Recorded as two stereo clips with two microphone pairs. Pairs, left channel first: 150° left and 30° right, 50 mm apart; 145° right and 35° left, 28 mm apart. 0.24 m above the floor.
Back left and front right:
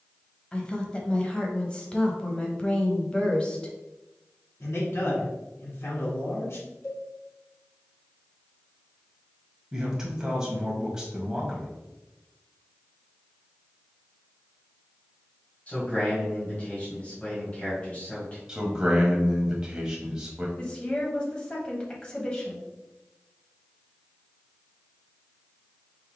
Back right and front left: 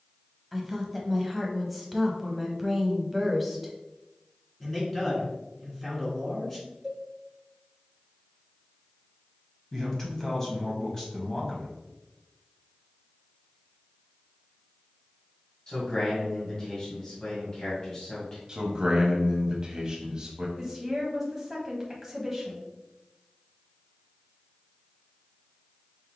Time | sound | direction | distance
0.5 | a woman speaking | 120° left | 1.0 m
4.6 | a man speaking | 135° left | 2 m
6.8 | a cowbell | 120° left | 1.6 m
9.7 | a man speaking | 95° right | 1.6 m
15.7 | a man speaking | straight behind | 1.8 m
18.5 | a man speaking | 25° left | 1.1 m
20.6 | a woman speaking | 115° left | 1.0 m